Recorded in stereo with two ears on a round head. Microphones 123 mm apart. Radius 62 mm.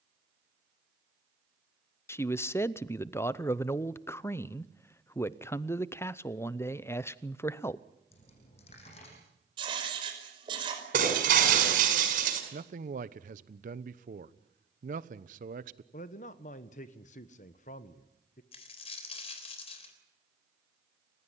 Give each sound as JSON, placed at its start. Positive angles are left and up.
{"t": 2.1, "sound": "a man speaking", "side_deg": 20, "distance_m": 0.6}
{"t": 8.1, "sound": "a dropped coin", "side_deg": 45, "distance_m": 7.0}
{"t": 9.6, "sound": "writing", "side_deg": -35, "distance_m": 5.5}
{"t": 10.9, "sound": "breaking glass", "side_deg": -65, "distance_m": 7.0}
{"t": 12.5, "sound": "a man speaking", "side_deg": -60, "distance_m": 1.0}
{"t": 15.9, "sound": "a man speaking", "side_deg": 55, "distance_m": 1.0}
{"t": 18.5, "sound": "a dropped coin", "side_deg": 45, "distance_m": 3.5}